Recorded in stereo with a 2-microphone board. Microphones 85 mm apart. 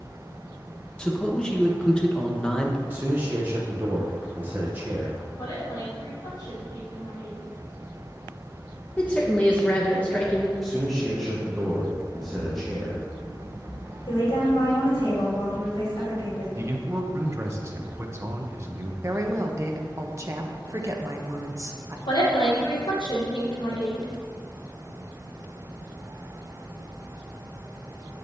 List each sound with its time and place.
1.0 s a man speaking: 10° left (ahead or behind), 1.1 m
2.9 s a man speaking: 20° right (ahead or behind), 1.0 m
5.4 s a woman speaking: 40° left (ahead or behind), 3 m
9.0 s a woman speaking: 15° left (ahead or behind), 0.9 m
10.6 s a man speaking: centre (ahead or behind), 1.4 m
14.1 s a woman speaking: 80° left, 3.5 m
16.6 s a man speaking: 35° right (ahead or behind), 1.0 m
19.0 s a woman speaking: 35° right (ahead or behind), 0.9 m
22.1 s a woman speaking: 75° left (ahead or behind), 2.5 m